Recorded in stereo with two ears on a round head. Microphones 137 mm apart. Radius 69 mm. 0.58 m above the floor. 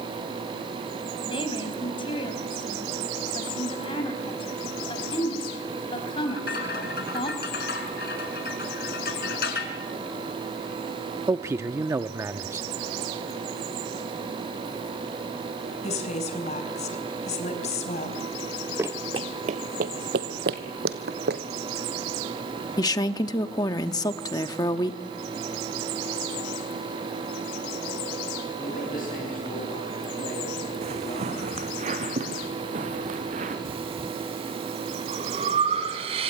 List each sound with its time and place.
1.2 s a woman speaking: 35° left (ahead or behind), 4.5 m
6.3 s a rattle: 75° left (ahead or behind), 5 m
11.3 s a man speaking: 20° right (ahead or behind), 0.6 m
15.8 s a woman speaking: 45° left (ahead or behind), 4.5 m
18.8 s running footsteps: 15° right (ahead or behind), 0.8 m; by 21.4 s 75° right (ahead or behind), 2 m
22.8 s a woman speaking: 25° left (ahead or behind), 0.8 m
28.6 s a man speaking: 30° left (ahead or behind), 5.5 m
30.8 s footsteps: 45° right (ahead or behind), 2 m; by 33.5 s 50° right (ahead or behind), 4 m
33.6 s breathing: 40° right (ahead or behind), 4 m